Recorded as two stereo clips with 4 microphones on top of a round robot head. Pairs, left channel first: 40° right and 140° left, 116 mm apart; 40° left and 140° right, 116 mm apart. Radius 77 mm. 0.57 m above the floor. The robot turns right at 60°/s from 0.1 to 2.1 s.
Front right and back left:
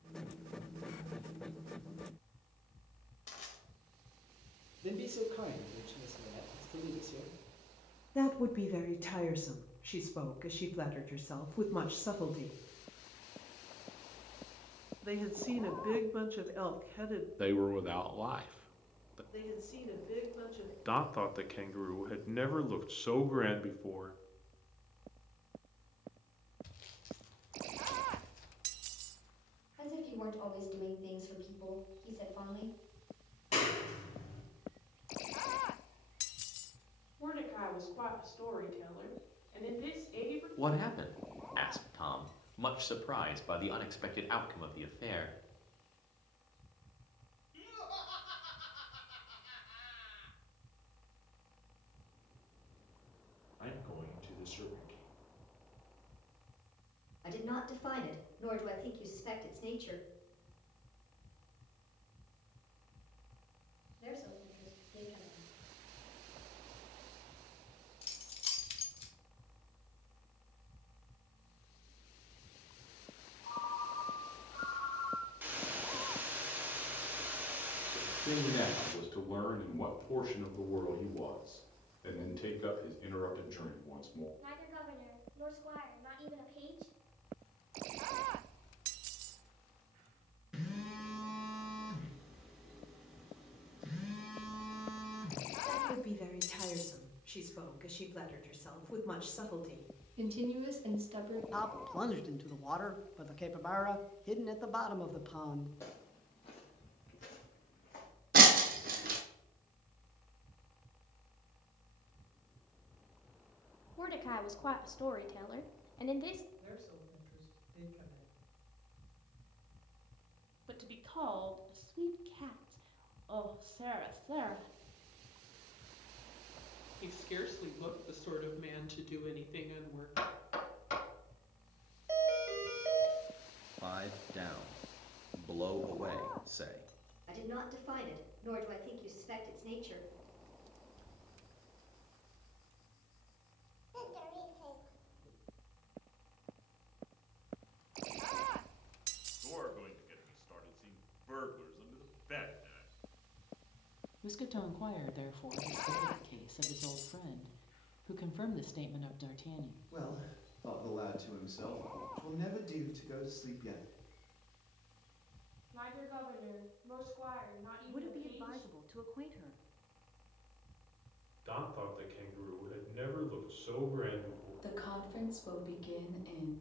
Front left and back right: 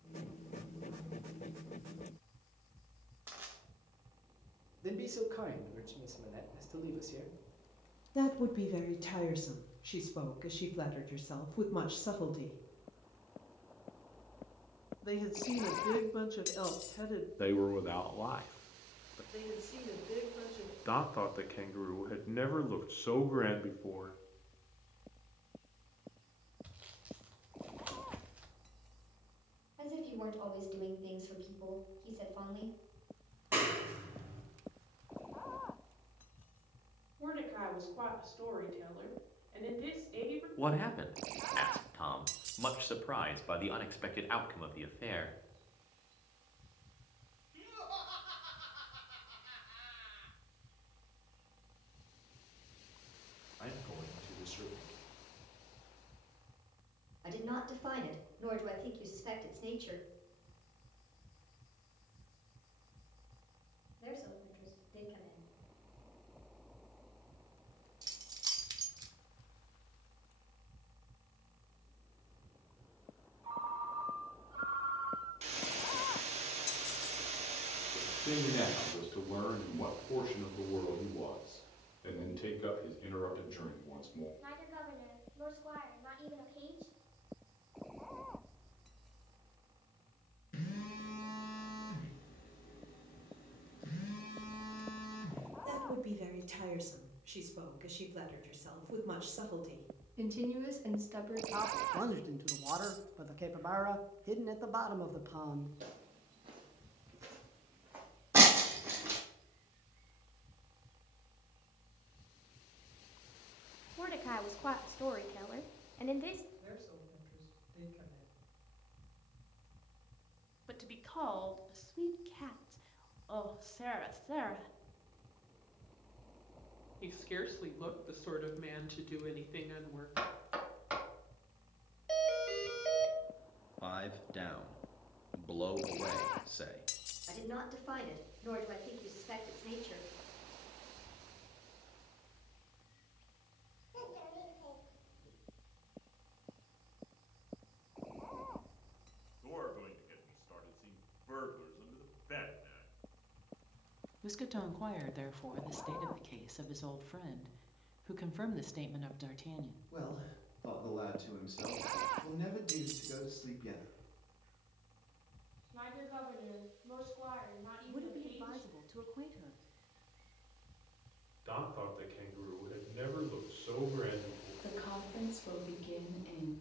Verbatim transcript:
Then be so kind, Miss Manette, as to leave us here. That would be very tiresome, she spoke, as she flattered herself, with much subtlety. They had seen a big bunch of elk headed. They were without life. They had seen a big bunch of. Dot thought the kangaroo had never looked so grand before. As if you weren't always doing things for people, he said fondly. Mordecai was quite a storyteller, and in this eighty... What happened? Asked Tom, much surprised by the unexpected outcome of the affair. I'm going to the Serpent Cave. I did not define it, nor do I think you suspect its nature. There's self-interest. They can. The thing now was to learn in what portion of the world he was, and then take up his interrupted journey once more. Neither governor, nor squire, not even a page? That would be very tiresome, she spoke, as she flattered herself, with much subtlety. Continuous and stubborn. Top plunged into the water, but the capybara hidden at the bottom of the pond. Mordecai was quite a storyteller, and in this... Their self-interest did come in. But to be called a sweet cat, oh, Sarah, Sarah. He scarcely looked the sort of man to do anything unworthy. Five down. Blow away, say. I did not define it, nor do I think you suspect its nature. You're going to get me started seeing burglars under the bed next. Mousqueton inquired, therefore, the state of the case of his old friend, who confirmed the statement of D'Artagnan. Well, thought the lad to himself, it will never do to go to sleep yet. Neither governor, nor squire, not even. Would it be advisable to acquaint her? Dot thought the kangaroo had never looked so grand before. The conference will begin in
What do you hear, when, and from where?
3.3 s crushing: 65° right, 1.7 m
4.8 s a man speaking: 165° left, 1.4 m
8.2 s a woman speaking: 25° left, 0.8 m
15.0 s a woman speaking: 75° left, 0.8 m
17.4 s a man speaking: 75° left, 0.6 m
19.3 s a woman speaking: 50° right, 2 m
20.9 s a man speaking: 35° left, 0.6 m
26.6 s sawing: 60° right, 0.9 m
29.8 s a woman speaking: 90° right, 4 m
33.5 s a clap: 65° right, 2.5 m
37.2 s a woman speaking: 80° right, 4 m
40.6 s a man speaking: 20° right, 1.0 m
47.5 s laughter: 75° right, 3.5 m
53.6 s a man speaking: 45° right, 3.5 m
57.2 s a woman speaking: 90° right, 3 m
64.0 s a woman speaking: 15° right, 3 m
68.0 s keys jangling: 80° right, 1.0 m
73.4 s a ringtone: 80° right, 1.3 m
75.4 s a hiss: 150° right, 1.3 m
77.9 s a man speaking: straight ahead, 1.6 m
84.4 s a woman speaking: 150° left, 3.5 m
90.5 s a phone buzzing: 55° left, 1.7 m
95.7 s a woman speaking: 120° right, 1.9 m
100.2 s a woman speaking: 155° left, 1.7 m
101.5 s a man speaking: 120° right, 0.8 m
105.8 s footsteps: 115° right, 1.3 m; by 108.1 s 60° right, 2.5 m
108.3 s breaking glass: 150° left, 1.1 m
114.0 s a woman speaking: 20° right, 0.8 m
116.6 s a woman speaking: 165° left, 3 m
120.7 s a woman speaking: 130° left, 1.0 m
127.0 s a woman speaking: 30° right, 1.2 m
130.2 s knocking: 60° right, 2.5 m
132.1 s a doorbell: 125° left, 1.6 m
133.8 s a man speaking: 105° left, 0.7 m
137.3 s a woman speaking: 130° left, 2.5 m
143.9 s a child speaking: 50° left, 1.5 m
149.4 s a man speaking: 35° left, 1.3 m
154.2 s a woman speaking: 50° right, 0.8 m
159.9 s a man speaking: 5° left, 1.8 m
165.7 s a woman speaking: 170° right, 2 m
167.9 s a woman speaking: 155° right, 1.0 m
171.4 s a man speaking: 175° left, 2.5 m
174.6 s a woman speaking: 10° left, 2.5 m